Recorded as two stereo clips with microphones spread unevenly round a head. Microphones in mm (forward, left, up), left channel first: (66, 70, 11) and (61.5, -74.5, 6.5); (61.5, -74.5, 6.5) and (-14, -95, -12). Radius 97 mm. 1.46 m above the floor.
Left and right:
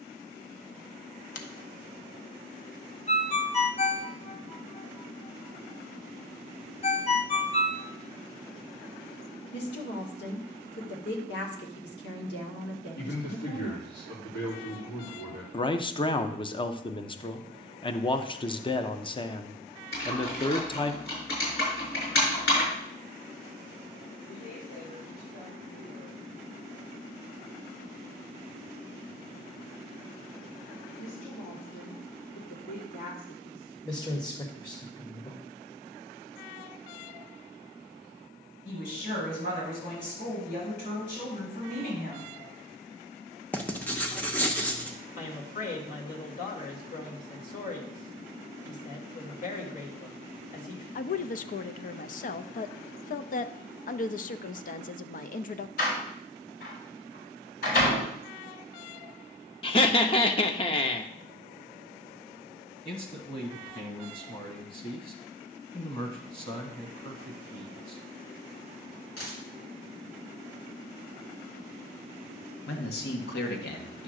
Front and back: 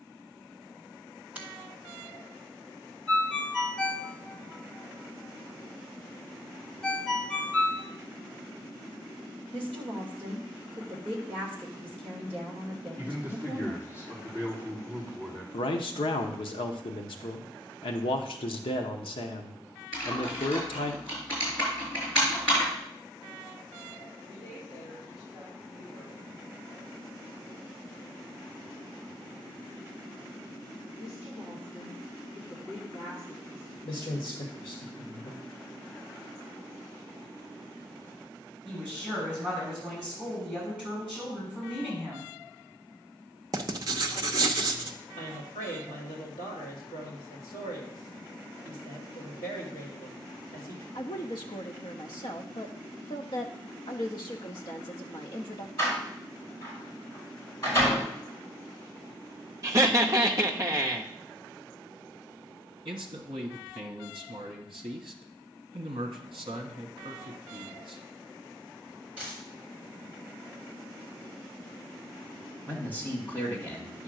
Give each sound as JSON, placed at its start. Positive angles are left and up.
{"t": 1.4, "sound": "a finger snap", "azimuth_deg": 105, "distance_m": 0.8}
{"t": 3.1, "sound": "a ringtone", "azimuth_deg": 80, "distance_m": 0.8}
{"t": 9.5, "sound": "a woman speaking", "azimuth_deg": 115, "distance_m": 1.6}
{"t": 12.9, "sound": "a man speaking", "azimuth_deg": 90, "distance_m": 4.0}
{"t": 15.5, "sound": "a man speaking", "azimuth_deg": 30, "distance_m": 0.8}
{"t": 19.9, "sound": "typing on a keyboard", "azimuth_deg": 100, "distance_m": 5.5}
{"t": 24.2, "sound": "a woman speaking", "azimuth_deg": 115, "distance_m": 3.5}
{"t": 31.0, "sound": "a woman speaking", "azimuth_deg": 95, "distance_m": 3.0}
{"t": 33.8, "sound": "a man speaking", "azimuth_deg": 25, "distance_m": 1.5}
{"t": 38.6, "sound": "a woman speaking", "azimuth_deg": 115, "distance_m": 5.5}
{"t": 43.5, "sound": "writing", "azimuth_deg": 160, "distance_m": 0.6}
{"t": 45.2, "sound": "a woman speaking", "azimuth_deg": 65, "distance_m": 2.0}
{"t": 51.0, "sound": "a woman speaking", "azimuth_deg": 70, "distance_m": 0.6}
{"t": 55.8, "sound": "a door slam", "azimuth_deg": 80, "distance_m": 4.0}
{"t": 59.6, "sound": "laughter", "azimuth_deg": 145, "distance_m": 0.6}
{"t": 62.9, "sound": "a man speaking", "azimuth_deg": 155, "distance_m": 1.0}
{"t": 69.2, "sound": "a dropped coin", "azimuth_deg": 105, "distance_m": 3.5}
{"t": 72.7, "sound": "a man speaking", "azimuth_deg": 95, "distance_m": 1.4}